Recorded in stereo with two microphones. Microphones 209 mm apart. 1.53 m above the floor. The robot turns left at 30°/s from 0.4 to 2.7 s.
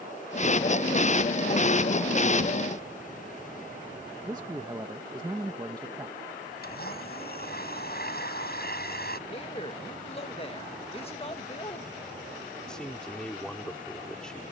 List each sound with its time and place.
4.2 s a man speaking: 20° right (ahead or behind)
6.6 s a blender: 50° left (ahead or behind)
9.3 s a man speaking: 30° left (ahead or behind)
12.7 s a man speaking: 5° left (ahead or behind)